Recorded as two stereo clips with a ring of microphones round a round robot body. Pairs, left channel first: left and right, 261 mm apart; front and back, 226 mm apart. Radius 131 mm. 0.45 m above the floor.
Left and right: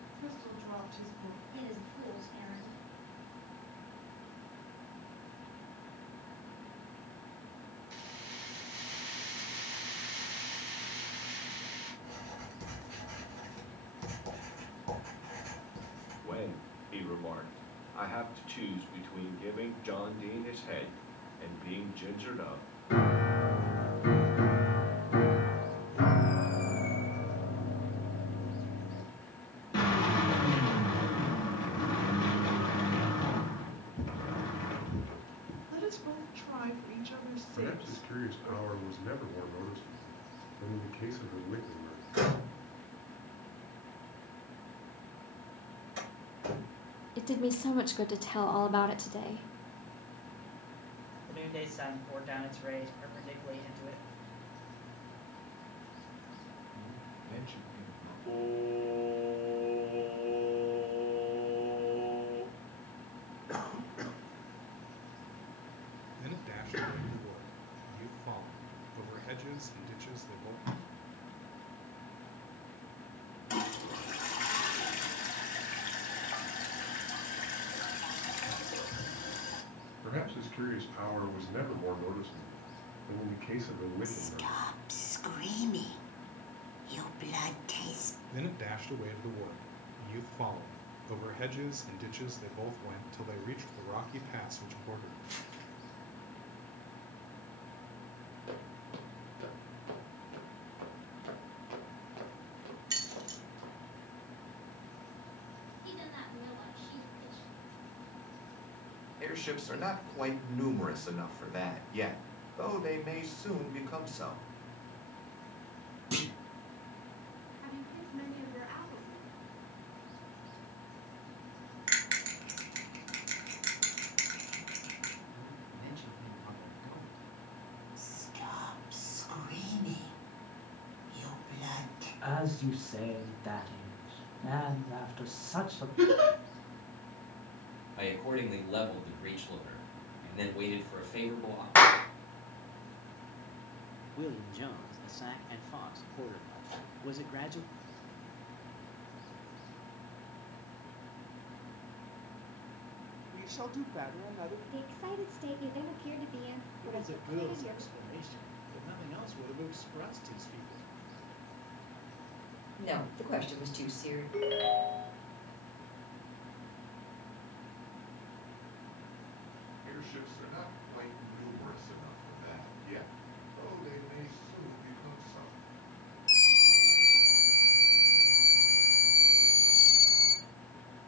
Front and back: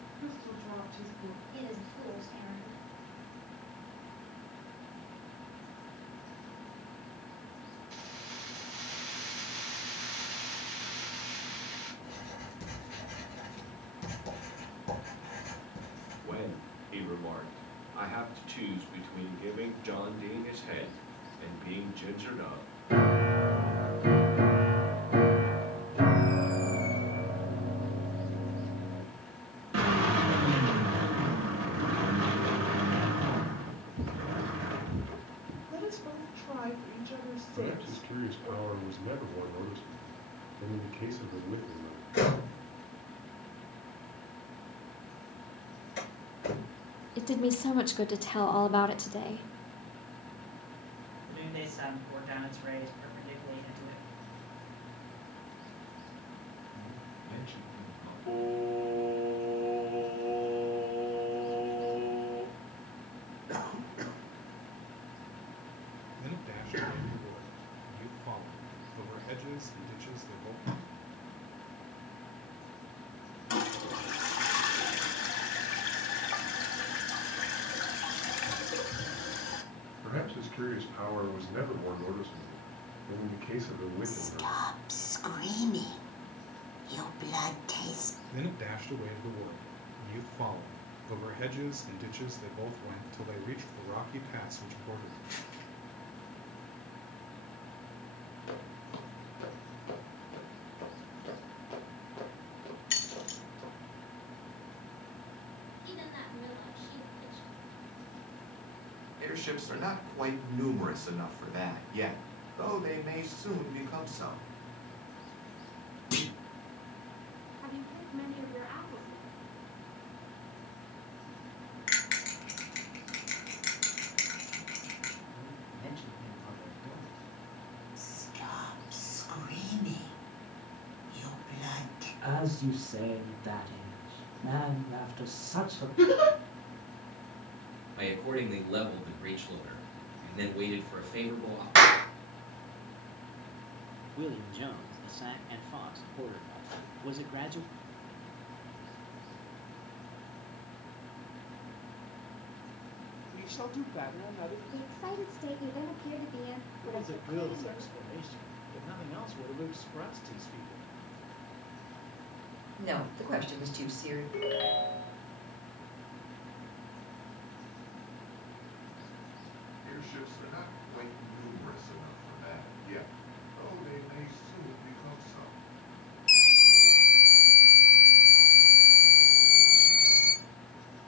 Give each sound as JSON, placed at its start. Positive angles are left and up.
{"t": 0.2, "sound": "a woman speaking", "azimuth_deg": -120, "distance_m": 3.0}
{"t": 1.5, "sound": "a woman speaking", "azimuth_deg": -135, "distance_m": 4.0}
{"t": 7.9, "sound": "keys jangling", "azimuth_deg": -140, "distance_m": 2.5}
{"t": 12.0, "sound": "writing", "azimuth_deg": -55, "distance_m": 2.5}
{"t": 16.2, "sound": "a man speaking", "azimuth_deg": 170, "distance_m": 1.9}
{"t": 22.9, "sound": "a piano", "azimuth_deg": 135, "distance_m": 2.0}
{"t": 29.7, "sound": "a drill", "azimuth_deg": 165, "distance_m": 2.5}
{"t": 35.7, "sound": "a woman speaking", "azimuth_deg": -100, "distance_m": 1.5}
{"t": 37.6, "sound": "a man speaking", "azimuth_deg": 125, "distance_m": 2.5}
{"t": 42.1, "sound": "a door slam", "azimuth_deg": -55, "distance_m": 5.0}
{"t": 47.2, "sound": "a woman speaking", "azimuth_deg": 40, "distance_m": 0.8}
{"t": 51.3, "sound": "a man speaking", "azimuth_deg": 175, "distance_m": 2.5}
{"t": 56.7, "sound": "a man speaking", "azimuth_deg": -35, "distance_m": 4.0}
{"t": 58.3, "sound": "singing", "azimuth_deg": -25, "distance_m": 1.9}
{"t": 63.5, "sound": "a cough", "azimuth_deg": 175, "distance_m": 1.3}
{"t": 66.2, "sound": "a man speaking", "azimuth_deg": -130, "distance_m": 1.0}
{"t": 70.7, "sound": "tape being pulled", "azimuth_deg": -115, "distance_m": 2.0}
{"t": 73.5, "sound": "a toilet flushing", "azimuth_deg": 30, "distance_m": 1.1}
{"t": 80.0, "sound": "a man speaking", "azimuth_deg": -140, "distance_m": 1.8}
{"t": 84.0, "sound": "whispering", "azimuth_deg": 60, "distance_m": 0.8}
{"t": 88.3, "sound": "a man speaking", "azimuth_deg": -140, "distance_m": 1.0}
{"t": 95.2, "sound": "crumpling", "azimuth_deg": -55, "distance_m": 4.0}
{"t": 98.5, "sound": "footsteps", "azimuth_deg": -15, "distance_m": 2.5}
{"t": 102.9, "sound": "keys jangling", "azimuth_deg": -15, "distance_m": 1.0}
{"t": 105.7, "sound": "a woman speaking", "azimuth_deg": -55, "distance_m": 5.0}
{"t": 109.2, "sound": "a man speaking", "azimuth_deg": 180, "distance_m": 2.5}
{"t": 116.1, "sound": "a clunk", "azimuth_deg": -25, "distance_m": 2.5}
{"t": 117.6, "sound": "a woman speaking", "azimuth_deg": -135, "distance_m": 4.0}
{"t": 121.9, "sound": "a bell", "azimuth_deg": -50, "distance_m": 1.7}
{"t": 125.3, "sound": "a man speaking", "azimuth_deg": -90, "distance_m": 2.5}
{"t": 128.0, "sound": "whispering", "azimuth_deg": -20, "distance_m": 2.5}
{"t": 132.2, "sound": "a man speaking", "azimuth_deg": -175, "distance_m": 2.5}
{"t": 136.0, "sound": "a giggle", "azimuth_deg": -50, "distance_m": 3.0}
{"t": 138.0, "sound": "a man speaking", "azimuth_deg": 155, "distance_m": 3.0}
{"t": 141.8, "sound": "a clap", "azimuth_deg": 170, "distance_m": 1.1}
{"t": 144.2, "sound": "a man speaking", "azimuth_deg": 145, "distance_m": 0.7}
{"t": 146.6, "sound": "a microwave", "azimuth_deg": -30, "distance_m": 4.5}
{"t": 153.3, "sound": "a woman speaking", "azimuth_deg": -35, "distance_m": 0.8}
{"t": 154.7, "sound": "a woman speaking", "azimuth_deg": -55, "distance_m": 0.9}
{"t": 156.8, "sound": "a man speaking", "azimuth_deg": -80, "distance_m": 1.2}
{"t": 162.8, "sound": "a woman speaking", "azimuth_deg": 155, "distance_m": 2.0}
{"t": 164.3, "sound": "a ringtone", "azimuth_deg": 5, "distance_m": 2.5}
{"t": 169.8, "sound": "a man speaking", "azimuth_deg": -50, "distance_m": 5.0}
{"t": 176.3, "sound": "a scream", "azimuth_deg": 25, "distance_m": 0.8}